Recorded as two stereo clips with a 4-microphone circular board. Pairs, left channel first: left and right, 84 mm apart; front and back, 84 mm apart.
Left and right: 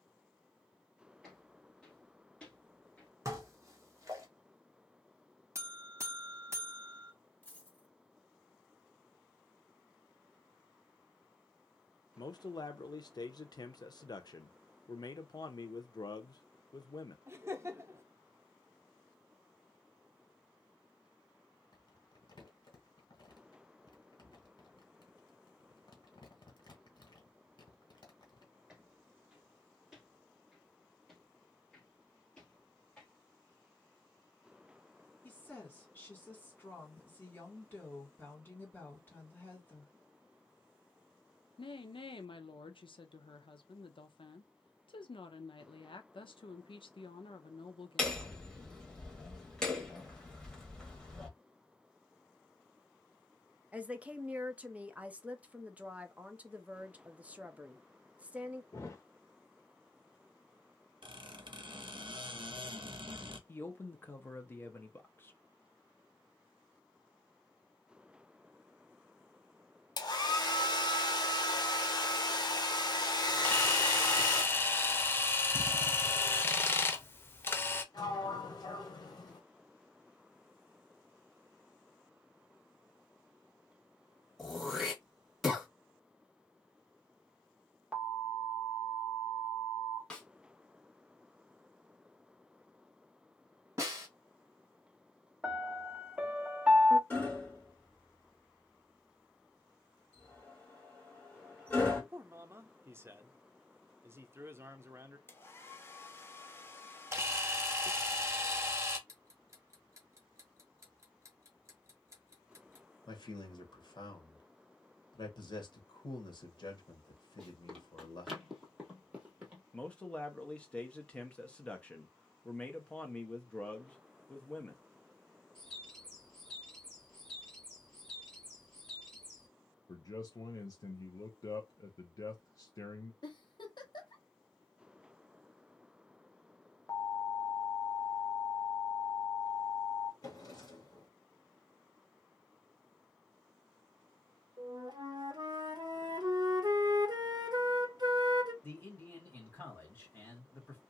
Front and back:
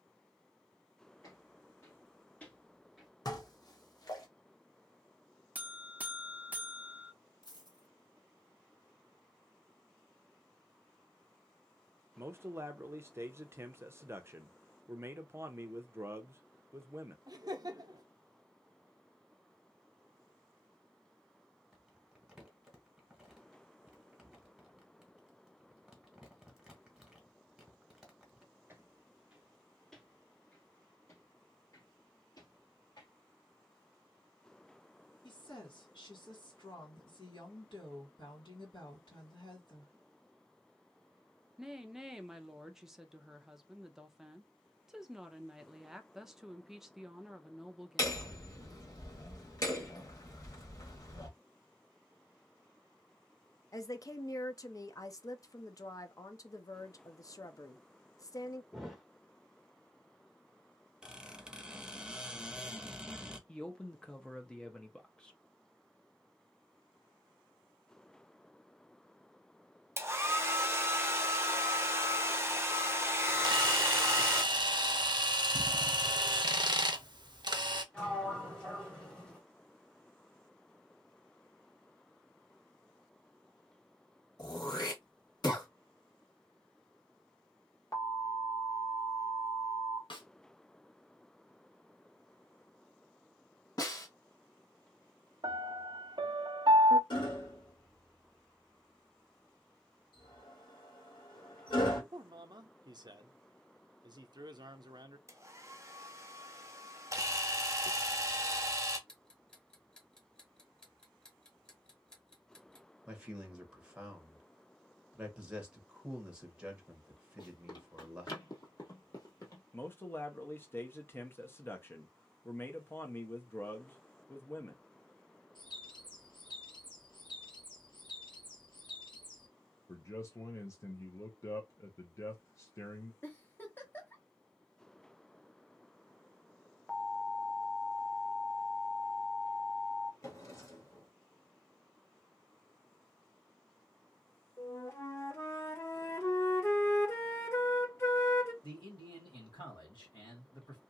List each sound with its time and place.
1.2 s footsteps: 10° left, 1.5 m; by 3.1 s 105° left, 1.1 m
3.2 s dishes clattering: 40° right, 0.8 m
5.5 s a buzzer: 120° right, 0.6 m
7.4 s a dropped coin: 25° left, 2.0 m
12.2 s a man speaking: 125° left, 0.5 m
17.3 s laughter: 145° right, 0.6 m
21.7 s crumpling: 100° left, 1.5 m
28.7 s footsteps: 155° right, 1.2 m; by 33.1 s 15° left, 2 m
35.2 s a woman speaking: 25° left, 2.0 m
41.6 s a woman speaking: 95° left, 0.5 m
48.0 s hammering: 10° left, 1.2 m
53.7 s a woman speaking: 25° right, 0.6 m
58.7 s a thud: 95° left, 0.9 m
61.0 s a squeak: 100° right, 0.6 m
63.5 s a man speaking: 70° left, 0.6 m
70.0 s a hair dryer: 120° left, 0.6 m
73.4 s a camera shutter: 155° left, 0.5 m
77.9 s a sliding door: 80° left, 1.4 m
84.4 s throat clearing: straight ahead, 1.4 m
87.9 s an alarm: 20° right, 1.4 m
90.1 s a snare drum: 10° left, 0.9 m
93.8 s a snare drum: 35° right, 1.8 m
95.4 s a piano: 170° right, 0.6 m
97.1 s hammering: 15° left, 1.8 m
102.1 s a man speaking: 150° right, 0.6 m
105.3 s a hair dryer: 140° left, 0.6 m
107.1 s a camera shutter: 140° right, 0.7 m
109.1 s ticking: 70° right, 1.0 m
113.1 s a man speaking: 105° left, 0.9 m
117.4 s running footsteps: 10° left, 2 m; by 119.6 s 30° right, 1.6 m
119.7 s a man speaking: 25° left, 0.7 m
125.5 s a bird: 10° left, 1.7 m
129.9 s a man speaking: 50° left, 0.5 m
133.2 s a giggle: 65° left, 0.9 m
136.9 s an alarm: 90° left, 0.6 m
140.2 s a drawer: 50° left, 1.2 m
144.6 s a flute: 60° right, 0.6 m
148.6 s a man speaking: 20° left, 1.9 m